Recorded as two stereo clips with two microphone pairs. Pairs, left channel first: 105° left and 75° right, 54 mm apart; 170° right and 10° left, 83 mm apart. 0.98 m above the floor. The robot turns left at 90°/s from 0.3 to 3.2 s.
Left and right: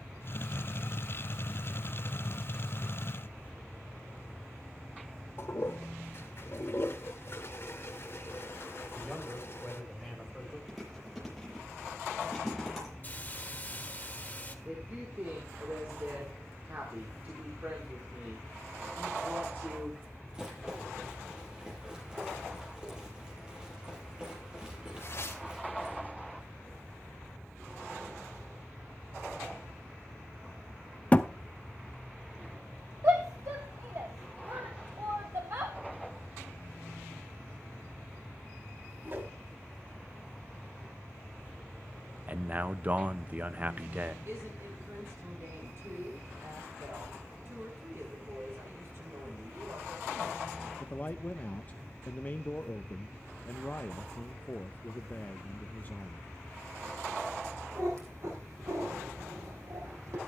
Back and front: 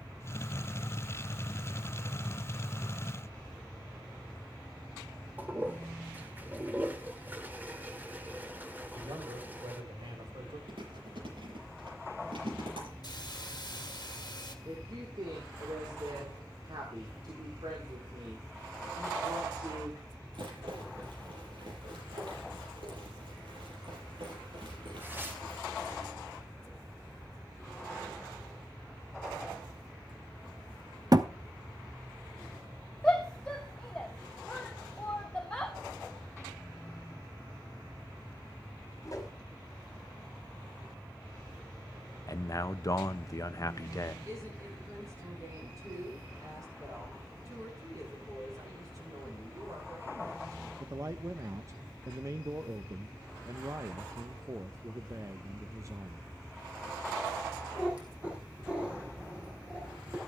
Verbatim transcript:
If you think it is that happy to be friends with me, you want to And now dawned the unhappy day. Isn't it Princeton game two? Asked Belle. Two or three of the boys I used to know in New York. But the light went out, and the main door opened, and Raya came forth with a bag under his arm.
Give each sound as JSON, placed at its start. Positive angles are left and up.
{"t": 5.4, "sound": "a toilet flushing", "azimuth_deg": 75, "distance_m": 1.1}
{"t": 8.9, "sound": "a man speaking", "azimuth_deg": 5, "distance_m": 4.5}
{"t": 10.7, "sound": "chewing", "azimuth_deg": 10, "distance_m": 9.0}
{"t": 13.0, "sound": "a hiss", "azimuth_deg": 160, "distance_m": 1.5}
{"t": 14.7, "sound": "a woman speaking", "azimuth_deg": -20, "distance_m": 3.0}
{"t": 20.3, "sound": "a rattle", "azimuth_deg": 0, "distance_m": 5.0}
{"t": 25.0, "sound": "tearing paper", "azimuth_deg": 70, "distance_m": 2.5}
{"t": 31.1, "sound": "a thud", "azimuth_deg": 45, "distance_m": 0.7}
{"t": 33.0, "sound": "a shout", "azimuth_deg": -95, "distance_m": 1.3}
{"t": 39.0, "sound": "a whoosh", "azimuth_deg": -125, "distance_m": 2.5}
{"t": 42.3, "sound": "a man speaking", "azimuth_deg": -135, "distance_m": 0.7}
{"t": 44.2, "sound": "a woman speaking", "azimuth_deg": -40, "distance_m": 8.5}
{"t": 50.8, "sound": "a man speaking", "azimuth_deg": 55, "distance_m": 0.5}
{"t": 57.8, "sound": "a cat meowing", "azimuth_deg": -65, "distance_m": 5.0}